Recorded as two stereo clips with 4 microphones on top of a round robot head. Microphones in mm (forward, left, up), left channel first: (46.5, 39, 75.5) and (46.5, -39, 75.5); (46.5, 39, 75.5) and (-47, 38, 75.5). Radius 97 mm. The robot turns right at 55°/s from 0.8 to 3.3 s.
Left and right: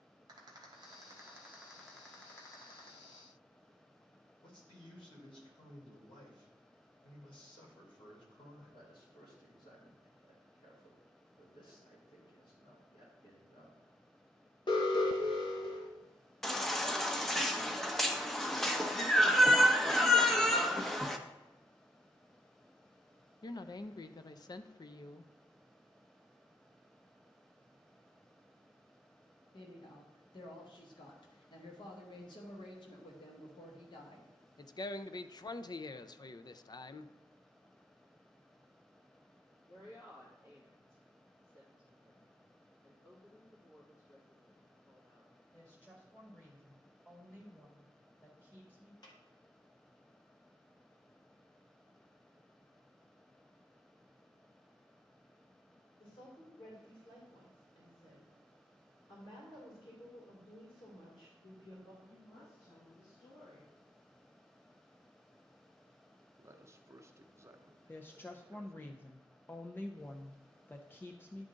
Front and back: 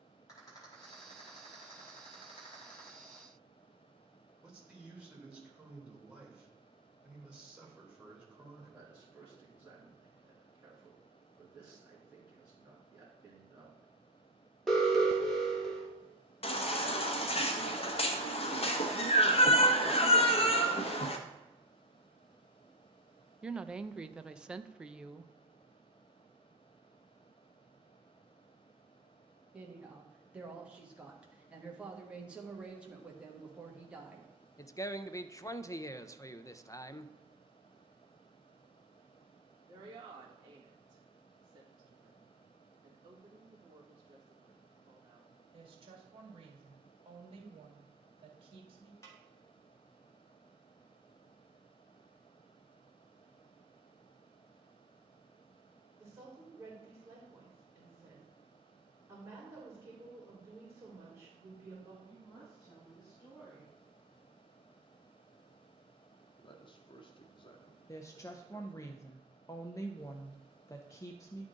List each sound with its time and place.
0.3 s a rattle: 55° right, 1.5 m; by 2.9 s 60° left, 1.5 m
4.4 s a man speaking: 100° left, 3.5 m
8.7 s a man speaking: 105° left, 2.5 m
14.7 s an alarm: 85° left, 1.6 m
16.4 s a baby crying: 5° left, 0.8 m
23.4 s a woman speaking: 100° left, 0.5 m
29.5 s a woman speaking: 105° left, 1.5 m
34.6 s a man speaking: 55° left, 0.5 m
39.7 s a woman speaking: 125° left, 2.0 m
45.5 s a woman speaking: 155° left, 2 m
49.0 s a snare drum: 60° left, 1.7 m
56.0 s a woman speaking: 110° left, 3 m
62.0 s a woman speaking: 60° left, 4 m
66.4 s a man speaking: 35° right, 0.8 m
67.9 s a woman speaking: 40° left, 0.7 m